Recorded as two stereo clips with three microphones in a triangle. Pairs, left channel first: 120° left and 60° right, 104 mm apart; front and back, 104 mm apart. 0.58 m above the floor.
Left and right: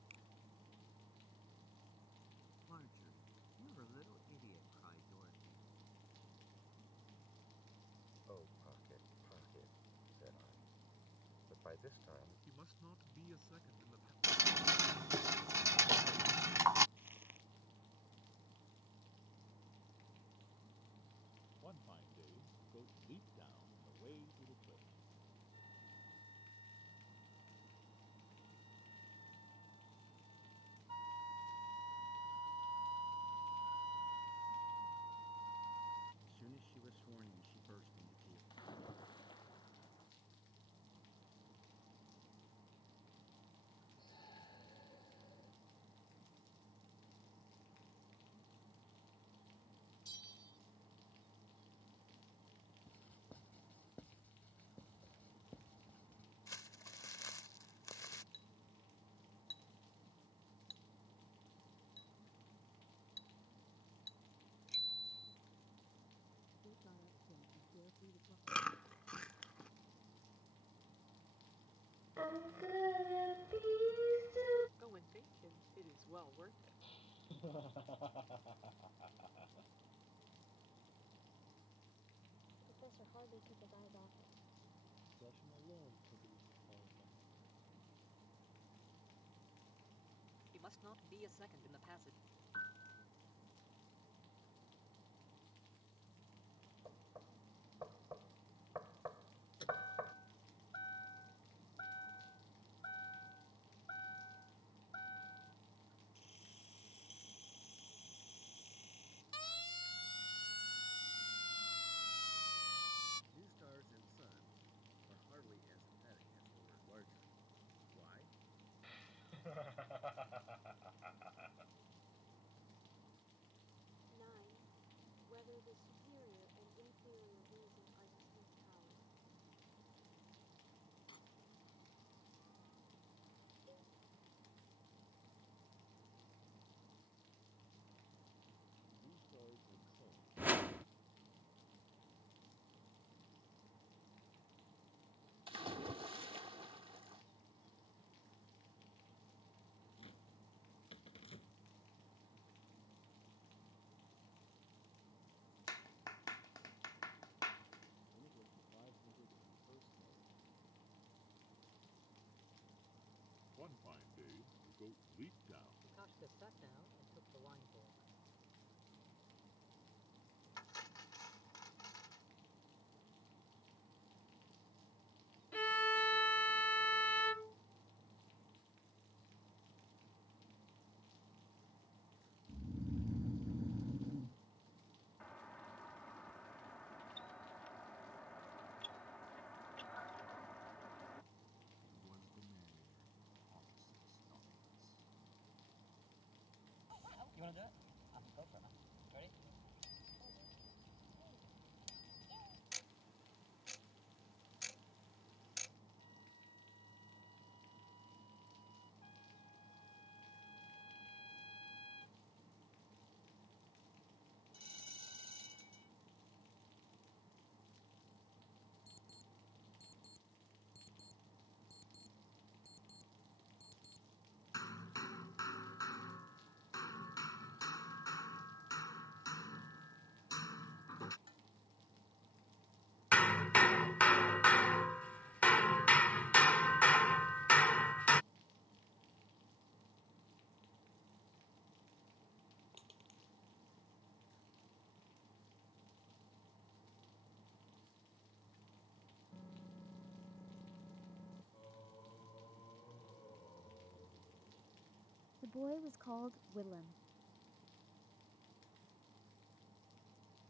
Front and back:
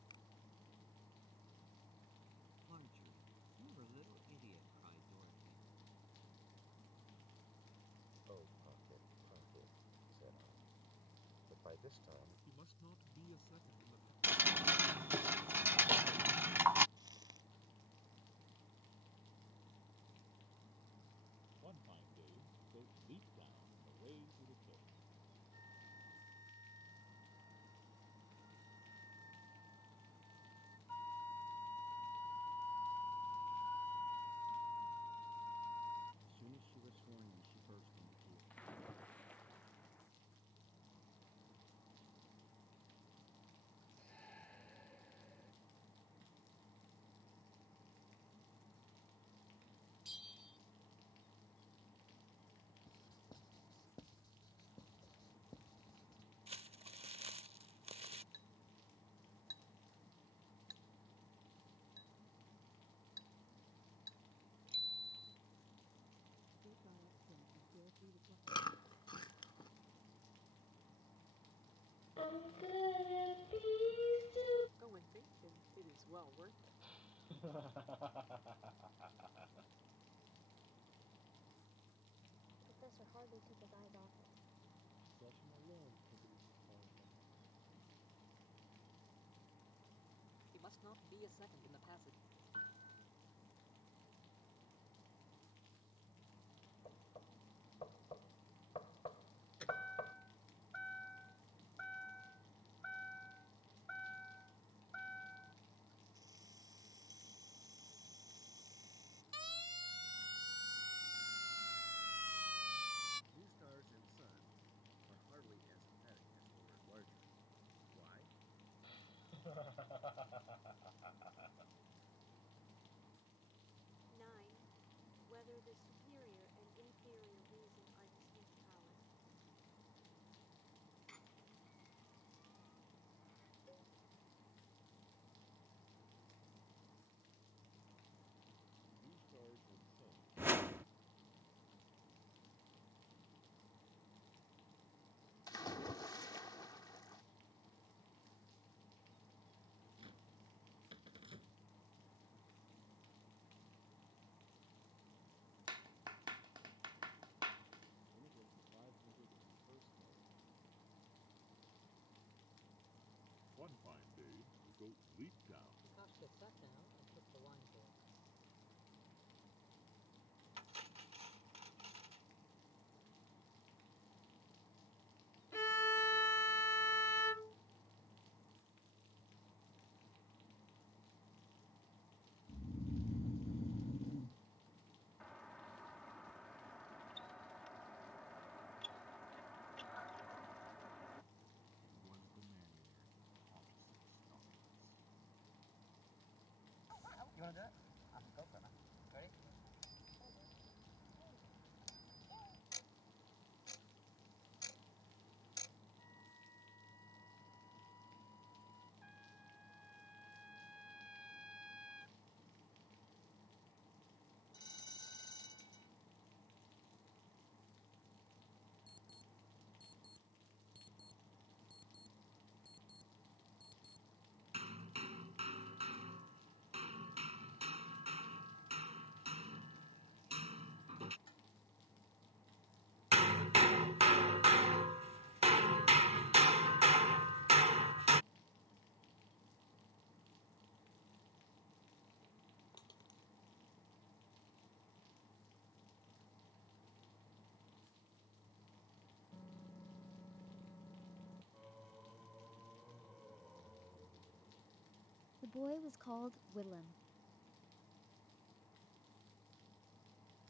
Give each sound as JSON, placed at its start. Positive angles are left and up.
{"t": 0.1, "sound": "a finger snap", "azimuth_deg": -45}
{"t": 2.7, "sound": "a man speaking", "azimuth_deg": 180}
{"t": 8.3, "sound": "a man speaking", "azimuth_deg": -170}
{"t": 12.5, "sound": "a man speaking", "azimuth_deg": 20}
{"t": 14.2, "sound": "dripping", "azimuth_deg": -115}
{"t": 17.0, "sound": "crumpling", "azimuth_deg": -130}
{"t": 21.6, "sound": "a man speaking", "azimuth_deg": -170}
{"t": 25.5, "sound": "a flute", "azimuth_deg": 125}
{"t": 30.9, "sound": "a flute", "azimuth_deg": -70}
{"t": 36.2, "sound": "a man speaking", "azimuth_deg": -155}
{"t": 38.5, "sound": "a splash", "azimuth_deg": 75}
{"t": 44.0, "sound": "a shout", "azimuth_deg": 75}
{"t": 50.0, "sound": "a bell", "azimuth_deg": 95}
{"t": 52.9, "sound": "writing", "azimuth_deg": 45}
{"t": 56.5, "sound": "crumpling", "azimuth_deg": 175}
{"t": 58.3, "sound": "a clink", "azimuth_deg": 125}
{"t": 64.7, "sound": "a bicycle bell", "azimuth_deg": -150}
{"t": 66.6, "sound": "a woman speaking", "azimuth_deg": 165}
{"t": 68.5, "sound": "chewing", "azimuth_deg": 40}
{"t": 72.2, "sound": "singing", "azimuth_deg": 5}
{"t": 74.8, "sound": "a woman speaking", "azimuth_deg": -135}
{"t": 76.8, "sound": "laughter", "azimuth_deg": 100}
{"t": 82.6, "sound": "a woman speaking", "azimuth_deg": 135}
{"t": 85.1, "sound": "a man speaking", "azimuth_deg": -160}
{"t": 90.5, "sound": "a man speaking", "azimuth_deg": 20}
{"t": 92.5, "sound": "a piano", "azimuth_deg": 170}
{"t": 96.8, "sound": "knocking", "azimuth_deg": -5}
{"t": 99.6, "sound": "a chime", "azimuth_deg": 80}
{"t": 106.2, "sound": "keys jangling", "azimuth_deg": 125}
{"t": 109.3, "sound": "a siren", "azimuth_deg": 150}
{"t": 113.3, "sound": "a man speaking", "azimuth_deg": -125}
{"t": 118.8, "sound": "laughter", "azimuth_deg": 30}
{"t": 124.1, "sound": "a woman speaking", "azimuth_deg": -90}
{"t": 131.1, "sound": "a squeak", "azimuth_deg": 85}
{"t": 133.7, "sound": "a cowbell", "azimuth_deg": -80}
{"t": 139.0, "sound": "a man speaking", "azimuth_deg": 75}
{"t": 140.4, "sound": "a whoosh", "azimuth_deg": -120}
{"t": 145.5, "sound": "a splash", "azimuth_deg": -45}
{"t": 150.0, "sound": "a cupboard door", "azimuth_deg": 145}
{"t": 155.7, "sound": "a clap", "azimuth_deg": 160}
{"t": 158.1, "sound": "a man speaking", "azimuth_deg": 145}
{"t": 163.6, "sound": "a man speaking", "azimuth_deg": -125}
{"t": 165.8, "sound": "a man speaking", "azimuth_deg": 10}
{"t": 170.6, "sound": "cutlery clinking", "azimuth_deg": 170}
{"t": 175.5, "sound": "a violin", "azimuth_deg": 50}
{"t": 182.5, "sound": "snoring", "azimuth_deg": -10}
{"t": 185.2, "sound": "a doorbell", "azimuth_deg": 70}
{"t": 191.8, "sound": "a man speaking", "azimuth_deg": -115}
{"t": 196.9, "sound": "a bicycle bell", "azimuth_deg": -55}
{"t": 202.7, "sound": "ticking", "azimuth_deg": 30}
{"t": 206.0, "sound": "a flute", "azimuth_deg": -55}
{"t": 209.0, "sound": "a trumpet", "azimuth_deg": 95}
{"t": 214.5, "sound": "a bell", "azimuth_deg": -45}
{"t": 218.9, "sound": "an alarm clock", "azimuth_deg": 135}
{"t": 224.5, "sound": "hammering", "azimuth_deg": 175}
{"t": 231.3, "sound": "dishes clattering", "azimuth_deg": -30}
{"t": 233.1, "sound": "hammering", "azimuth_deg": -165}
{"t": 242.7, "sound": "crushing", "azimuth_deg": -50}
{"t": 249.3, "sound": "typing on a keyboard", "azimuth_deg": 55}
{"t": 251.5, "sound": "singing", "azimuth_deg": 95}
{"t": 255.4, "sound": "a woman speaking", "azimuth_deg": -90}